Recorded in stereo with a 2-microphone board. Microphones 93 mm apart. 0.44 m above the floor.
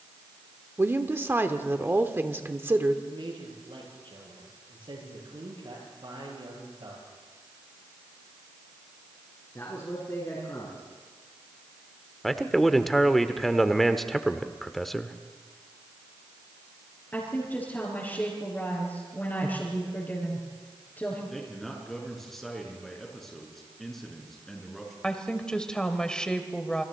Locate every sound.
0.8 s a woman speaking: 25° right (ahead or behind), 1.3 m
3.1 s a man speaking: 65° right (ahead or behind), 8 m
9.6 s a man speaking: 30° left (ahead or behind), 4.5 m
12.2 s a man speaking: 5° left (ahead or behind), 1.1 m
17.1 s a woman speaking: 20° left (ahead or behind), 6.5 m
21.3 s a man speaking: 5° left (ahead or behind), 5 m
25.0 s a woman speaking: 10° left (ahead or behind), 1.8 m